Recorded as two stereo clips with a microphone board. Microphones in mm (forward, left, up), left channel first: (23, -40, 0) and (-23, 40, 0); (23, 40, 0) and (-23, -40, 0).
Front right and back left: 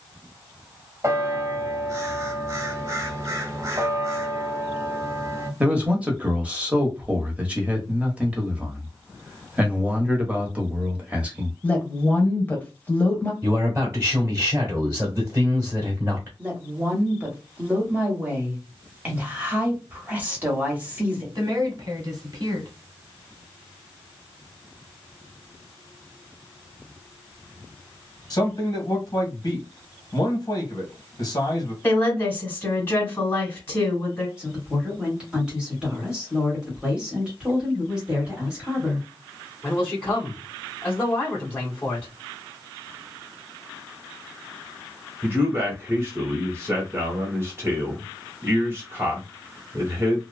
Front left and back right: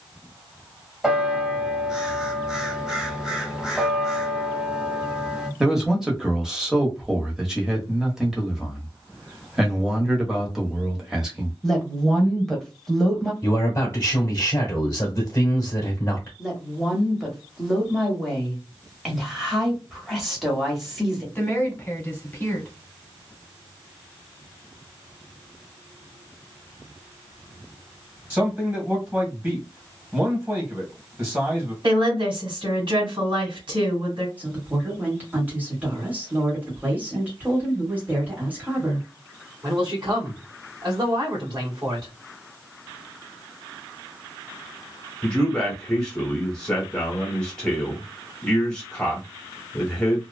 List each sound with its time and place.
1.0 s a bell: 160° left, 0.8 m
5.6 s a man speaking: 165° left, 0.9 m
11.6 s a woman speaking: 25° right, 0.9 m
13.4 s a man speaking: 85° left, 1.3 m
16.4 s a woman speaking: 150° left, 1.2 m
21.4 s a woman speaking: 125° left, 1.6 m
28.3 s a man speaking: 65° right, 1.1 m
31.8 s a woman speaking: 125° right, 1.7 m
34.4 s a woman speaking: 170° right, 1.5 m
39.6 s a man speaking: 125° right, 1.7 m
45.2 s a man speaking: 130° left, 1.4 m